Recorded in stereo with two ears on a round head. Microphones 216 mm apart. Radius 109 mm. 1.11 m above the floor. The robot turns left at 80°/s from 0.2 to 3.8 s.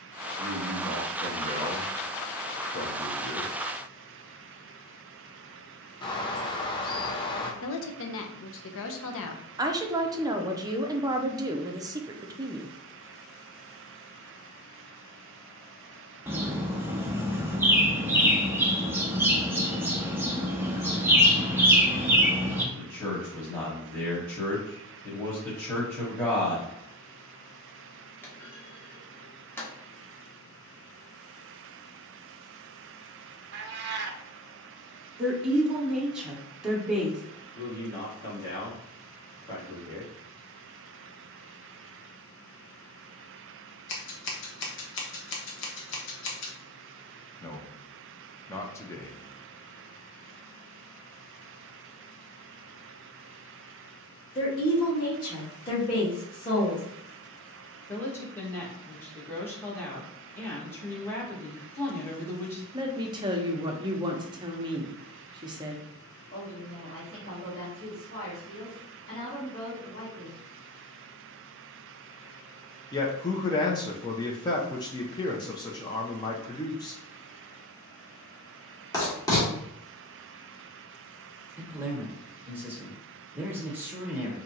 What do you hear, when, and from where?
0.4 s a man speaking: 50° right, 0.7 m; by 3.5 s 60° left, 0.7 m
6.0 s a bird: 20° left (ahead or behind), 0.6 m
7.6 s a woman speaking: 60° left (ahead or behind), 0.7 m
9.6 s a woman speaking: 15° right (ahead or behind), 0.5 m
16.3 s a bird: 10° right (ahead or behind), 0.6 m
22.8 s a man speaking: 15° left (ahead or behind), 1.0 m
28.2 s a clunk: 10° left (ahead or behind), 1.1 m
33.5 s a cat meowing: 50° right (ahead or behind), 0.5 m
35.2 s a woman speaking: 5° right (ahead or behind), 0.8 m
37.5 s a man speaking: 20° left (ahead or behind), 2.5 m
43.9 s scissors: 60° left (ahead or behind), 1.1 m
47.4 s a man speaking: 10° left (ahead or behind), 0.7 m
54.4 s a woman speaking: 20° left (ahead or behind), 1.9 m
57.9 s a woman speaking: 10° left (ahead or behind), 1.5 m
62.7 s a woman speaking: 20° right (ahead or behind), 0.6 m
66.3 s a woman speaking: 40° left (ahead or behind), 2 m
72.9 s a man speaking: 20° left (ahead or behind), 0.5 m
78.9 s writing: 15° left (ahead or behind), 1.8 m
81.6 s a man speaking: 10° right (ahead or behind), 0.9 m